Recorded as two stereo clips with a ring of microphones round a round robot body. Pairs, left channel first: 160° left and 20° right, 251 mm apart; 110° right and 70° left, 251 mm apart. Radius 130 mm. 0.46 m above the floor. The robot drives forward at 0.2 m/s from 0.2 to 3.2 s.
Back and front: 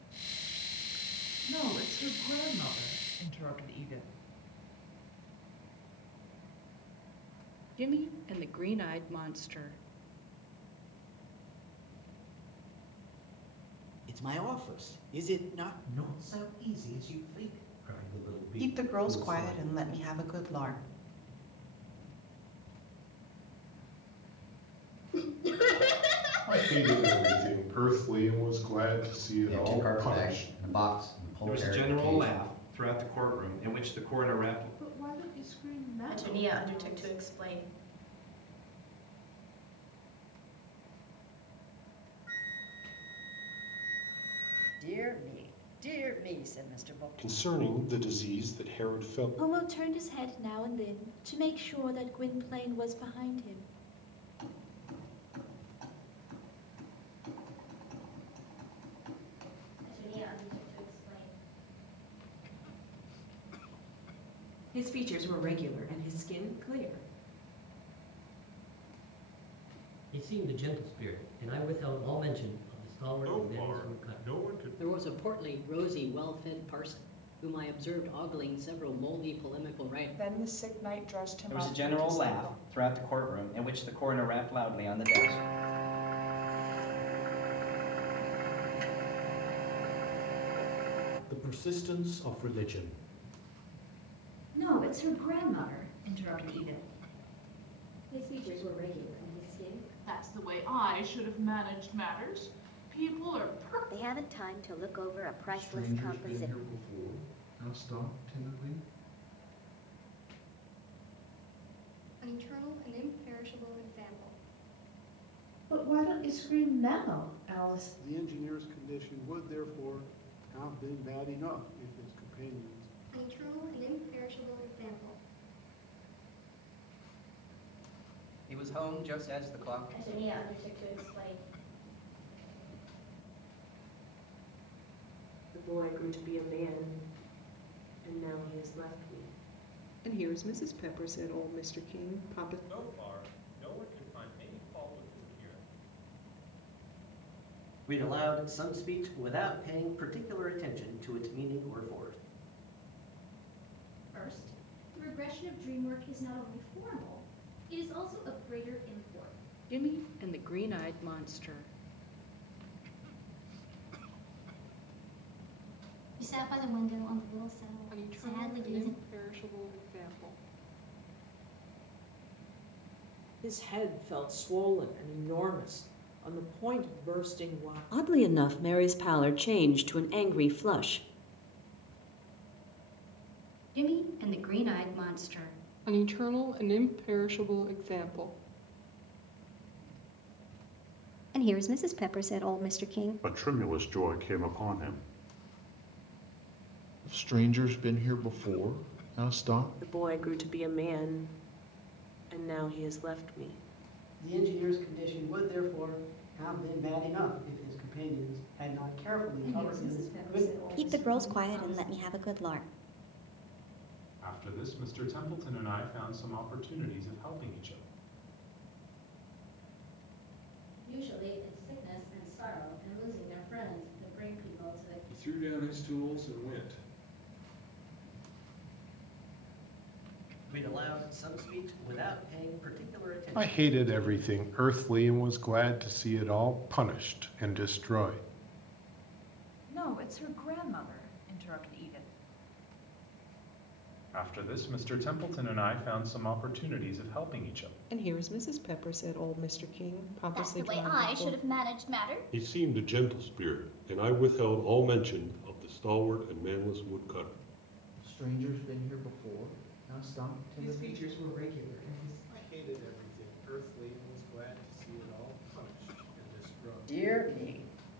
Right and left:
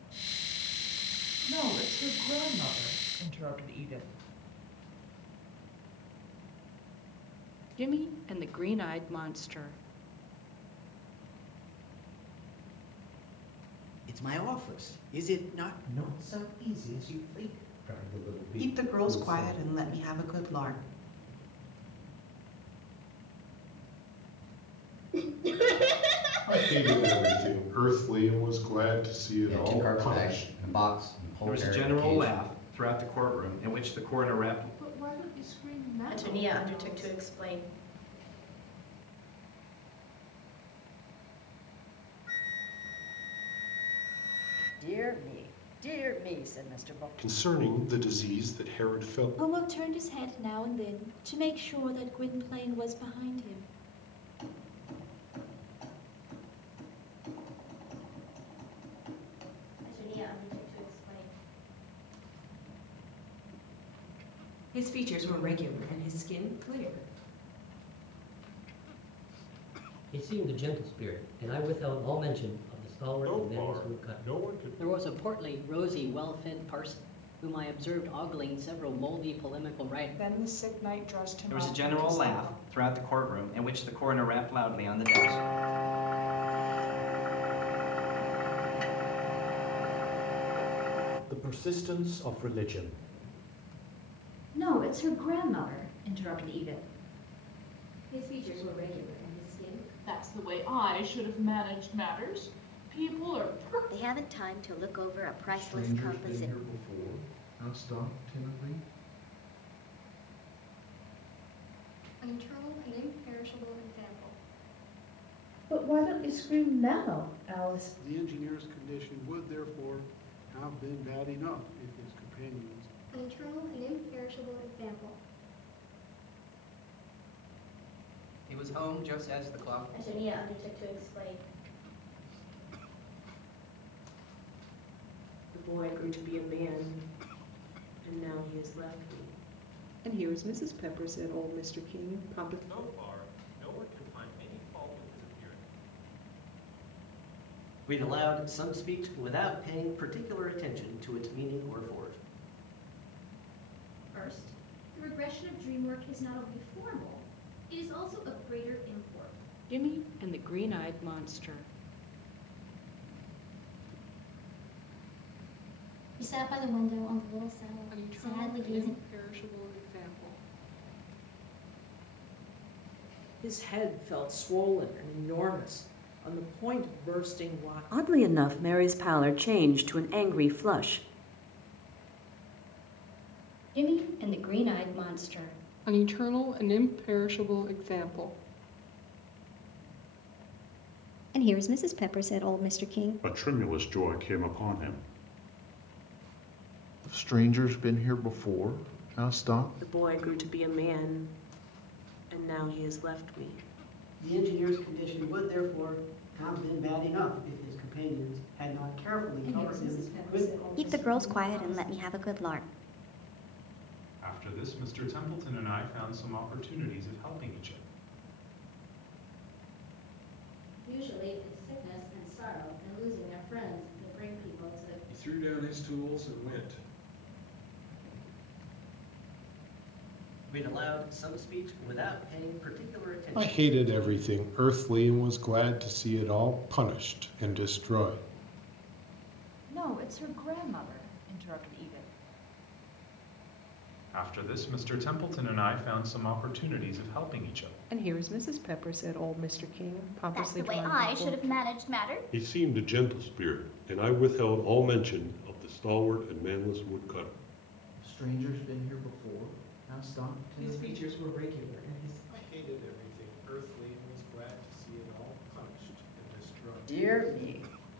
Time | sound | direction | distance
1.4 | a woman speaking | 110° left | 1.4 m
7.8 | a woman speaking | 25° right | 0.8 m
14.1 | a man speaking | 75° right | 1.2 m
15.9 | a man speaking | 55° right | 2.5 m
18.6 | a woman speaking | 110° right | 2.5 m
25.1 | laughter | 125° left | 1.4 m
26.5 | a man speaking | 105° right | 3 m
29.5 | a man speaking | 150° right | 2.5 m
31.5 | a man speaking | 85° right | 4.5 m
34.8 | a woman speaking | 120° right | 4 m
36.1 | a woman speaking | 65° right | 3.5 m
42.3 | a flute | 120° right | 1.1 m
44.8 | a woman speaking | 35° right | 1.2 m
47.2 | a man speaking | 140° right | 1.4 m
49.4 | a woman speaking | 175° right | 1.5 m
54.4 | keys jangling | 50° right | 3 m
59.8 | a woman speaking | 70° right | 3.5 m
64.7 | a woman speaking | 110° right | 4 m
70.1 | a man speaking | 40° right | 6 m
73.2 | a man speaking | 45° right | 1.9 m
74.8 | a man speaking | 170° right | 1.5 m
80.2 | a woman speaking | 115° right | 2.5 m
81.5 | a man speaking | 130° right | 2.5 m
85.0 | a microwave | 30° right | 0.7 m
91.3 | a man speaking | 175° left | 1.5 m
94.5 | a woman speaking | 40° right | 6.5 m
98.1 | a woman speaking | 125° right | 5.5 m
100.1 | a woman speaking | 45° right | 4 m
103.9 | a woman speaking | 125° right | 1.0 m
105.5 | a man speaking | 70° right | 7 m
112.2 | a woman speaking | 80° right | 2.5 m
115.7 | a woman speaking | 30° right | 2 m
118.0 | a man speaking | 135° right | 1.8 m
123.1 | a woman speaking | 40° right | 6.5 m
128.5 | a man speaking | 115° right | 2.5 m
129.9 | a woman speaking | 65° right | 2.5 m
135.5 | a woman speaking | 100° right | 6 m
140.0 | a woman speaking | 125° left | 1.4 m
142.7 | a man speaking | 140° right | 3.5 m
147.9 | a man speaking | 105° right | 3.5 m
154.1 | a woman speaking | 110° right | 8 m
159.7 | a woman speaking | 170° right | 1.2 m
166.2 | a woman speaking | 45° right | 3.5 m
167.9 | a woman speaking | 105° right | 1.7 m
173.4 | a woman speaking | 80° right | 1.1 m
177.9 | a woman speaking | 135° left | 0.7 m
183.8 | a woman speaking | 45° right | 2.5 m
185.9 | a woman speaking | 65° right | 0.9 m
191.3 | a woman speaking | 105° right | 0.7 m
193.2 | a man speaking | 95° right | 1.2 m
197.1 | a man speaking | 45° right | 0.9 m
199.8 | a woman speaking | 115° right | 1.0 m
204.2 | a man speaking | 95° right | 3 m
209.4 | a woman speaking | 130° right | 6.5 m
210.8 | a woman speaking | 10° right | 0.7 m
214.2 | a man speaking | 130° right | 4 m
220.9 | a woman speaking | 70° right | 5.5 m
225.1 | a man speaking | 135° right | 8 m
230.5 | a man speaking | 80° right | 3.5 m
233.3 | a man speaking | 50° left | 0.7 m
239.7 | a woman speaking | 135° left | 1.1 m
244.1 | a man speaking | 120° right | 2 m
247.9 | a woman speaking | 145° left | 0.8 m
250.3 | a woman speaking | 45° right | 1.2 m
252.3 | a man speaking | 75° right | 1.3 m
258.0 | a man speaking | 95° right | 1.9 m
260.6 | a woman speaking | 75° right | 3 m
262.3 | a man speaking | 105° right | 7.5 m
266.9 | a woman speaking | 145° right | 2 m